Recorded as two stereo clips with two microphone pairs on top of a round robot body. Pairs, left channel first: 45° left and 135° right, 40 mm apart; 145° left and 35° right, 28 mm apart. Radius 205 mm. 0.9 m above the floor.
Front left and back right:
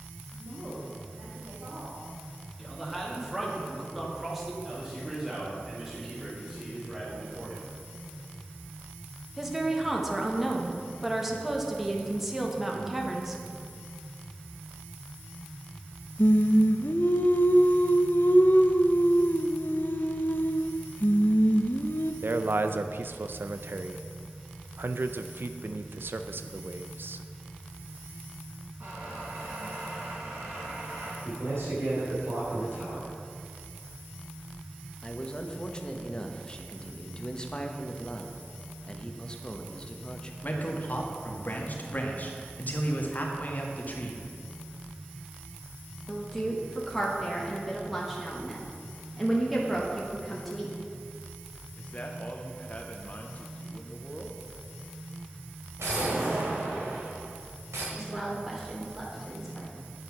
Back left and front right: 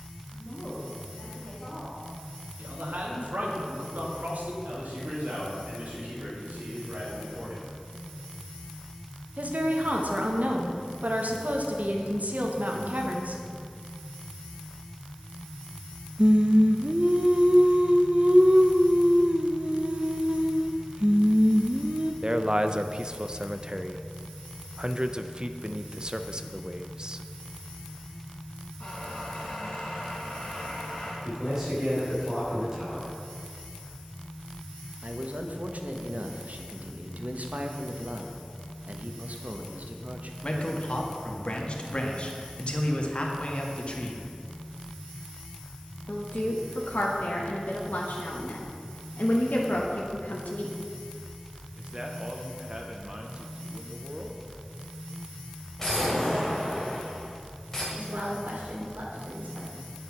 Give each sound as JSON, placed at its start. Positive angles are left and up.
{"t": 0.3, "sound": "a woman speaking", "azimuth_deg": -155, "distance_m": 2.5}
{"t": 2.6, "sound": "a man speaking", "azimuth_deg": -45, "distance_m": 2.5}
{"t": 4.6, "sound": "a man speaking", "azimuth_deg": -55, "distance_m": 4.5}
{"t": 9.4, "sound": "a woman speaking", "azimuth_deg": -45, "distance_m": 1.8}
{"t": 16.2, "sound": "singing", "azimuth_deg": 10, "distance_m": 0.5}
{"t": 22.2, "sound": "a man speaking", "azimuth_deg": -100, "distance_m": 0.6}
{"t": 28.8, "sound": "a squeak", "azimuth_deg": -165, "distance_m": 1.8}
{"t": 31.2, "sound": "a man speaking", "azimuth_deg": -115, "distance_m": 4.0}
{"t": 35.0, "sound": "a man speaking", "azimuth_deg": -15, "distance_m": 1.4}
{"t": 40.4, "sound": "a man speaking", "azimuth_deg": 90, "distance_m": 1.8}
{"t": 46.1, "sound": "a woman speaking", "azimuth_deg": 135, "distance_m": 1.3}
{"t": 51.8, "sound": "a man speaking", "azimuth_deg": 10, "distance_m": 1.2}
{"t": 55.8, "sound": "an explosion", "azimuth_deg": -145, "distance_m": 1.6}
{"t": 57.9, "sound": "a woman speaking", "azimuth_deg": -50, "distance_m": 3.0}